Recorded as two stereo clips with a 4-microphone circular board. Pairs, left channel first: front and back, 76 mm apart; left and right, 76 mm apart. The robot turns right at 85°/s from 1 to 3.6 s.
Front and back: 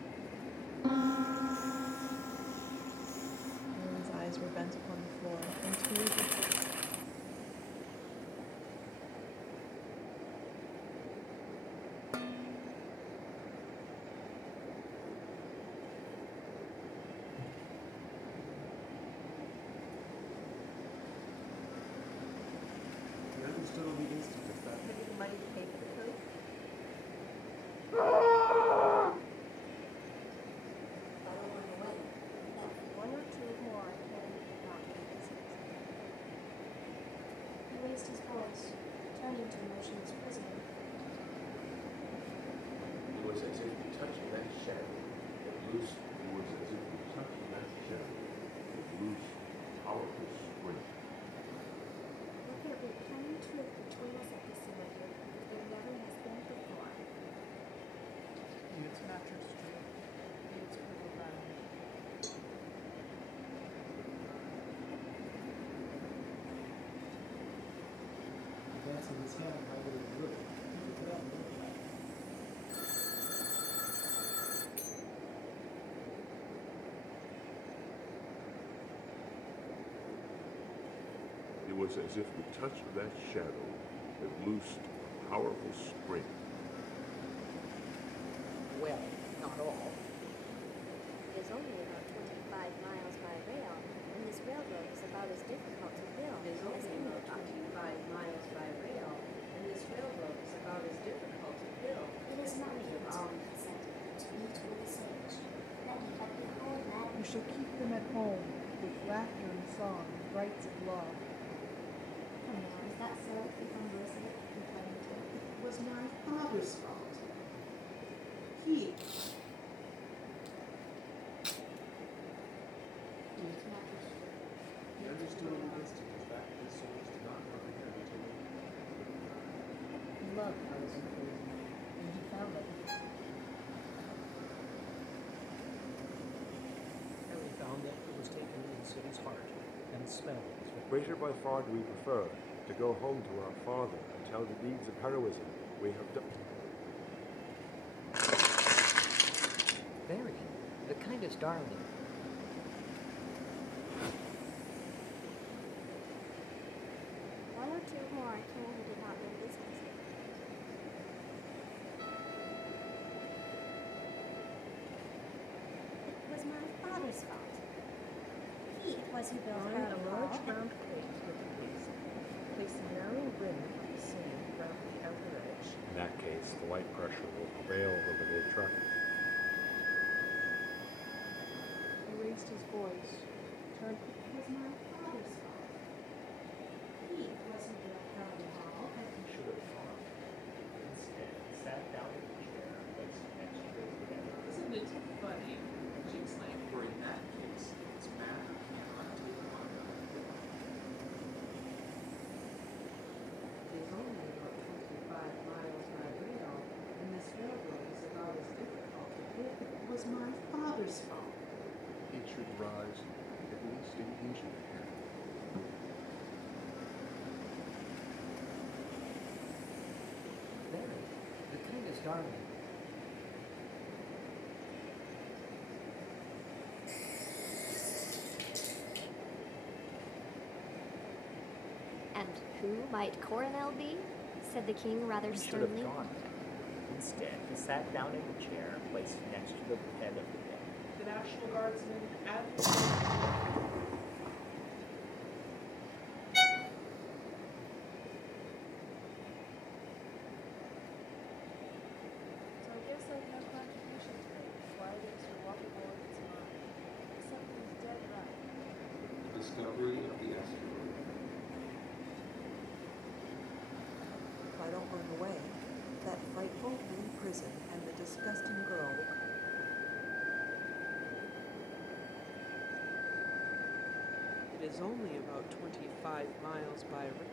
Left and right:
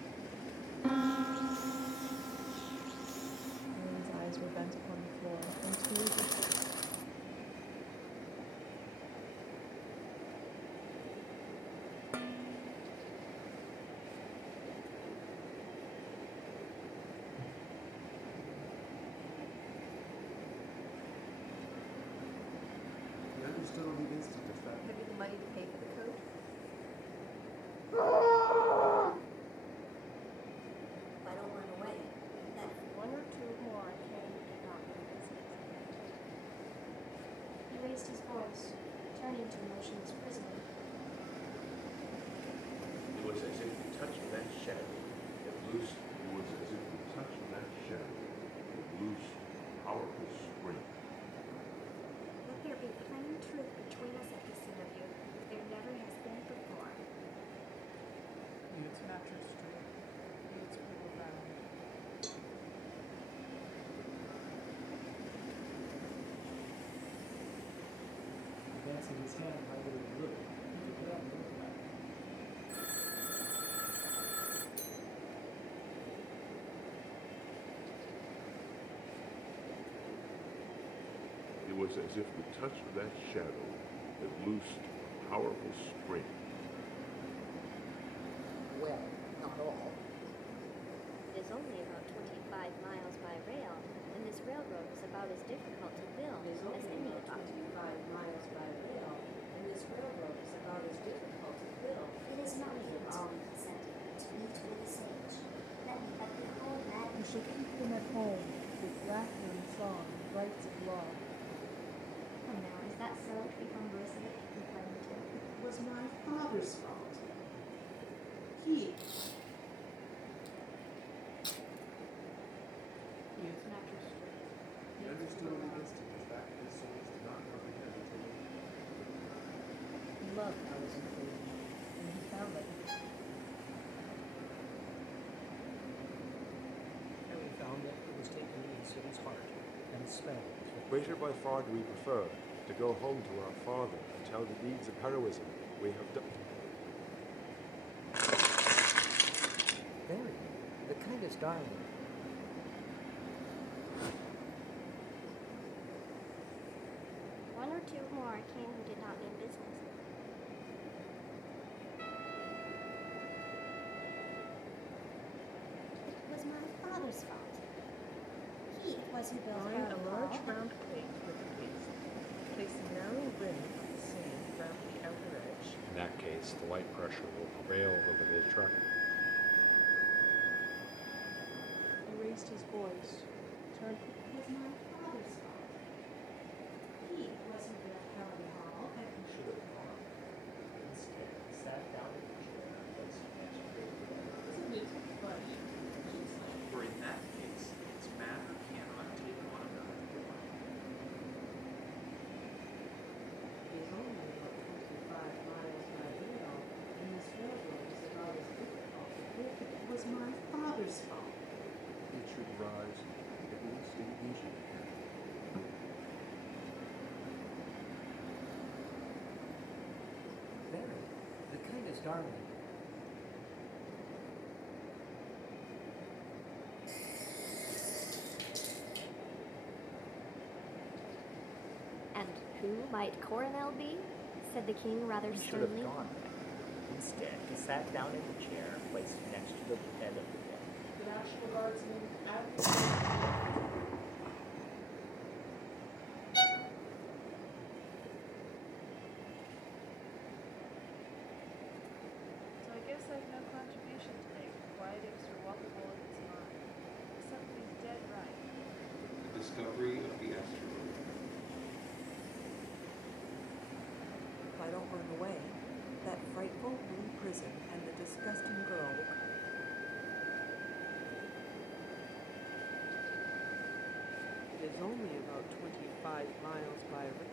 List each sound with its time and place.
0.8 s a piano: 165° right, 0.5 m; by 4.8 s 55° left, 0.5 m
3.8 s a woman speaking: 90° right, 1.3 m
5.4 s a bird: 115° left, 0.8 m
12.1 s dishes clattering: 145° right, 1.3 m
17.4 s a microwave: 160° right, 3 m
23.4 s a man speaking: 140° left, 4.5 m
24.8 s a woman speaking: 30° right, 1.8 m
27.9 s a scream: 70° left, 2 m
31.2 s a woman speaking: straight ahead, 7 m
32.9 s a woman speaking: 30° left, 1.9 m
37.7 s a woman speaking: 10° left, 3.5 m
43.1 s a man speaking: 170° left, 7 m
46.2 s a man speaking: 170° left, 2.5 m
52.5 s a woman speaking: 5° left, 4.5 m
58.7 s a woman speaking: 40° left, 2.5 m
62.2 s a cowbell: 15° right, 1.3 m
68.7 s a man speaking: 35° left, 3.5 m
72.7 s a phone ringing: 25° right, 1.4 m
74.8 s a bell: 115° left, 5 m
81.7 s a man speaking: 145° right, 0.9 m
88.6 s a woman speaking: 100° right, 1.5 m
91.3 s a woman speaking: 160° left, 1.4 m
96.4 s a woman speaking: 80° left, 7.5 m
102.3 s a woman speaking: 35° left, 8.5 m
107.2 s a woman speaking: 105° right, 1.3 m
112.5 s a woman speaking: 10° left, 3 m
115.3 s a woman speaking: 140° left, 6.5 m
119.0 s tape being pulled: 100° left, 3.5 m
123.4 s a woman speaking: 160° right, 3 m
125.0 s a man speaking: 35° left, 6 m
130.2 s a man speaking: 5° right, 2 m
132.9 s a violin: 125° right, 1.6 m
137.3 s a man speaking: 140° left, 1.6 m
140.9 s a man speaking: straight ahead, 0.8 m
146.3 s crumpling: 40° left, 1.3 m
150.1 s a man speaking: 70° right, 1.1 m
153.8 s a whoosh: 110° left, 8.5 m
157.6 s a woman speaking: 165° right, 1.2 m
162.0 s a trumpet: 160° left, 2.5 m
166.1 s a woman speaking: 55° left, 2.5 m
169.5 s a woman speaking: 165° left, 1.3 m
175.9 s a man speaking: 10° left, 0.9 m
177.7 s a flute: 95° left, 3 m
182.1 s a woman speaking: 20° right, 0.8 m
184.1 s a woman speaking: 135° left, 4.5 m
189.2 s a man speaking: 70° left, 8.5 m
194.4 s a woman speaking: 85° left, 5 m
196.7 s a man speaking: 170° left, 5.5 m
203.7 s a woman speaking: 125° left, 4.5 m
209.6 s a woman speaking: 40° left, 5.5 m
212.1 s a man speaking: 55° right, 1.1 m
215.6 s a guitar: 165° left, 1.1 m
220.7 s a man speaking: 145° left, 3.5 m
226.9 s a running tap: 50° left, 6 m
232.1 s a woman speaking: 105° left, 0.8 m
235.3 s a man speaking: 40° left, 1.2 m
241.0 s a woman speaking: 75° left, 8.5 m
242.6 s an explosion: 145° left, 1.2 m
246.3 s a violin: 90° left, 0.8 m
252.6 s a woman speaking: 15° right, 2 m
259.2 s a man speaking: 5° right, 7 m
264.6 s a woman speaking: 145° left, 1.5 m
268.2 s a flute: 55° left, 5 m
274.5 s a woman speaking: 80° left, 0.7 m